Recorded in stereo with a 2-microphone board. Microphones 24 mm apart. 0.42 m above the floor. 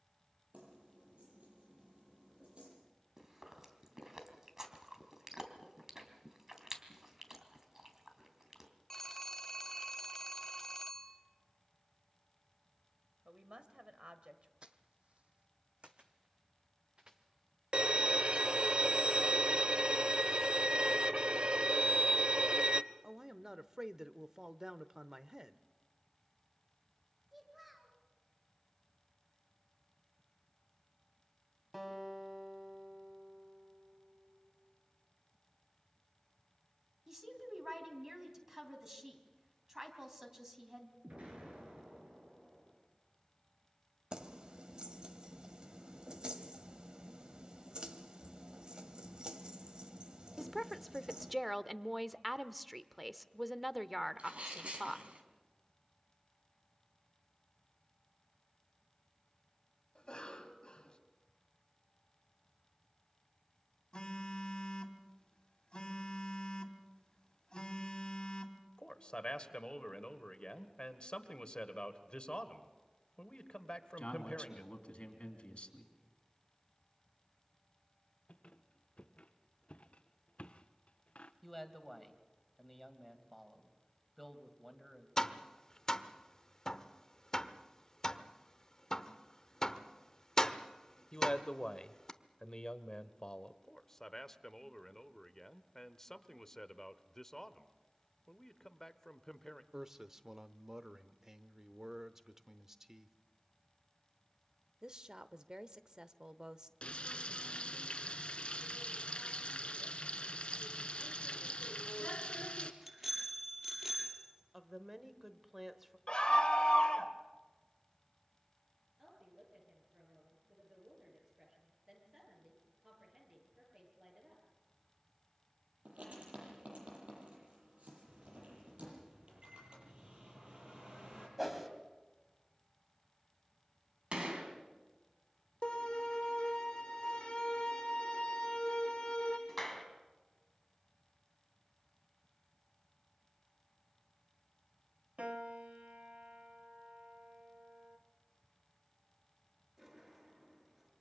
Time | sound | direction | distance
0.5 | keys jangling | 75° right (ahead or behind) | 9 m
3.2 | chewing | 20° right (ahead or behind) | 2.5 m
8.9 | a phone ringing | 20° left (ahead or behind) | 1.5 m
13.2 | a woman speaking | 55° right (ahead or behind) | 1.9 m
14.6 | footsteps | 50° right (ahead or behind) | 1.0 m
17.7 | a violin | 50° right (ahead or behind) | 0.6 m
23.0 | a man speaking | 30° right (ahead or behind) | 0.9 m
27.3 | a child speaking | 10° right (ahead or behind) | 4.5 m
31.7 | a guitar | 10° right (ahead or behind) | 3 m
37.1 | a woman speaking | 25° right (ahead or behind) | 3.5 m
41.0 | an explosion | 75° right (ahead or behind) | 7.5 m
44.1 | keys jangling | 45° right (ahead or behind) | 1.5 m
50.4 | a woman speaking | centre (ahead or behind) | 0.8 m
54.2 | a sneeze | 75° right (ahead or behind) | 4 m
60.0 | a cough | 40° left (ahead or behind) | 3 m
63.9 | a phone buzzing | 40° left (ahead or behind) | 2 m
68.8 | a man speaking | 50° left (ahead or behind) | 1.8 m
74.0 | a man speaking | 60° left (ahead or behind) | 3 m
78.3 | a squeak | 65° left (ahead or behind) | 1.5 m
81.4 | a man speaking | 5° left (ahead or behind) | 2.5 m
85.2 | tapping | 30° left (ahead or behind) | 1.1 m
91.1 | a man speaking | 40° left (ahead or behind) | 1.2 m
93.6 | a man speaking | 20° left (ahead or behind) | 1.1 m
99.7 | a man speaking | 20° right (ahead or behind) | 0.9 m
104.8 | a woman speaking | 40° right (ahead or behind) | 0.9 m
106.8 | frying | 60° left (ahead or behind) | 1.9 m
112.8 | a bicycle bell | 20° right (ahead or behind) | 7 m
114.5 | a woman speaking | 15° right (ahead or behind) | 1.5 m
116.1 | a scream | 45° left (ahead or behind) | 1.8 m
119.0 | a woman speaking | 40° right (ahead or behind) | 9.5 m
125.8 | writing | 85° right | 9.5 m
128.1 | a microwave | 45° right (ahead or behind) | 7.5 m
131.4 | a whoosh | 10° right (ahead or behind) | 3 m
134.1 | a gunshot | 60° right (ahead or behind) | 3.5 m
135.6 | a violin | 55° left (ahead or behind) | 4 m
139.5 | a clap | 10° left (ahead or behind) | 3 m
145.2 | a piano | 85° right | 1.7 m
149.8 | a sliding door | 25° right (ahead or behind) | 7.5 m